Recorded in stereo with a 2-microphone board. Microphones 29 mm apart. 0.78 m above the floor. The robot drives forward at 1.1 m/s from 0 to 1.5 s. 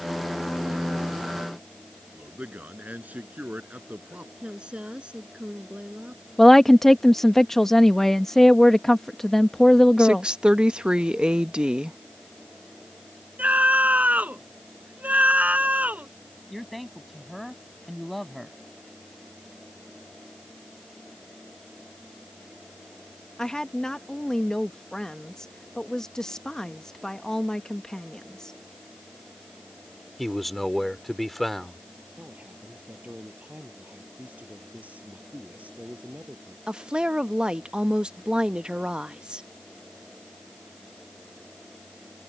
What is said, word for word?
Load the gun and secure it at the proper... Well, I can take them some victuals anyway, and say a word of comfort to them poor little girls. six thirty-three A D. No! No! You're thankful to her, and you love her. I had not only no friends, but was despised by all my companions. He was nowhere to be found. So it happens that during the time of the high priesthood of this Matthias, there was another person. A flare of light almost blinded her eyes.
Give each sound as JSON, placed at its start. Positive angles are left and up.
{"t": 2.1, "sound": "a man speaking", "side_deg": -65}
{"t": 4.4, "sound": "a woman speaking", "side_deg": -40}
{"t": 6.4, "sound": "a woman speaking", "side_deg": 15}
{"t": 10.0, "sound": "a woman speaking", "side_deg": -30}
{"t": 13.4, "sound": "a scream", "side_deg": -65}
{"t": 16.5, "sound": "a man speaking", "side_deg": 0}
{"t": 23.4, "sound": "a woman speaking", "side_deg": 20}
{"t": 30.2, "sound": "a man speaking", "side_deg": 0}
{"t": 32.2, "sound": "a man speaking", "side_deg": -65}
{"t": 36.7, "sound": "a woman speaking", "side_deg": -30}